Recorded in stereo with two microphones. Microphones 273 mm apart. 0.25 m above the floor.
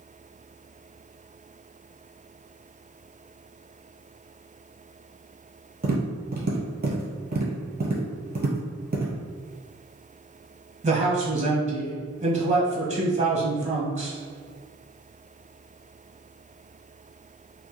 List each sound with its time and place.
5.8 s tapping: 35° right (ahead or behind), 1.9 m
10.8 s a man speaking: 25° right (ahead or behind), 1.9 m